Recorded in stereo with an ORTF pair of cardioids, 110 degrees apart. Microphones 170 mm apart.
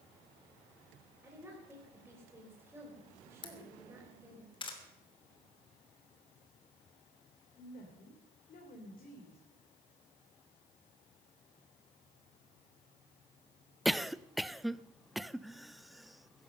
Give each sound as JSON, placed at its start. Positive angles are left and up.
{"t": 1.2, "sound": "a woman speaking", "azimuth_deg": -15, "distance_m": 4.0}
{"t": 3.4, "sound": "a camera shutter", "azimuth_deg": 30, "distance_m": 2.5}
{"t": 7.6, "sound": "a woman speaking", "azimuth_deg": 55, "distance_m": 3.5}
{"t": 13.8, "sound": "a cough", "azimuth_deg": 0, "distance_m": 0.5}